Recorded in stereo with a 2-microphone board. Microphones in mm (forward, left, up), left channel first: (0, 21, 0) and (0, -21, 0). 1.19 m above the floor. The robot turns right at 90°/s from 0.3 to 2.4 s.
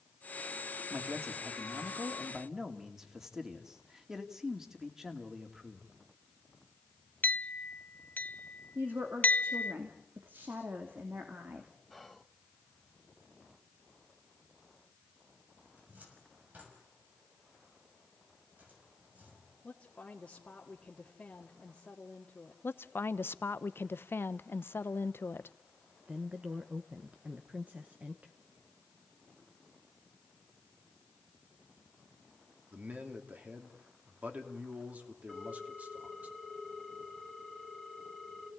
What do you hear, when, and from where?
0.9 s a man speaking: 145° right, 2.5 m; by 5.9 s 10° right, 2.5 m
7.2 s a clink: 40° left (ahead or behind), 0.5 m
8.8 s a woman speaking: 50° right (ahead or behind), 3 m
11.9 s whispering: centre (ahead or behind), 1.3 m
15.8 s a cupboard door: 40° right (ahead or behind), 5.5 m
19.6 s a woman speaking: 30° left (ahead or behind), 2.0 m
22.6 s a woman speaking: 70° left (ahead or behind), 0.9 m
26.1 s a woman speaking: 35° right (ahead or behind), 1.2 m
32.7 s a man speaking: 40° right (ahead or behind), 3 m
35.3 s a ringtone: centre (ahead or behind), 4.5 m